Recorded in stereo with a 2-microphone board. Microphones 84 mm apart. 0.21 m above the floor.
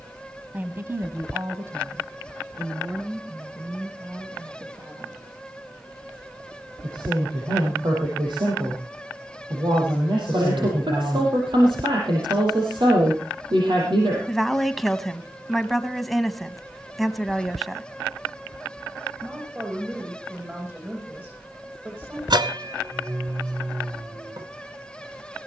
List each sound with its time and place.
0.5 s a woman speaking: 20° right (ahead or behind), 1.3 m; by 5.3 s 35° right (ahead or behind), 5.5 m
6.8 s a man speaking: 80° right, 6 m
10.3 s a woman speaking: 80° right, 6.5 m
14.3 s a woman speaking: centre (ahead or behind), 1.2 m
19.2 s a woman speaking: 25° right (ahead or behind), 10 m
22.3 s a bell: 65° right (ahead or behind), 0.9 m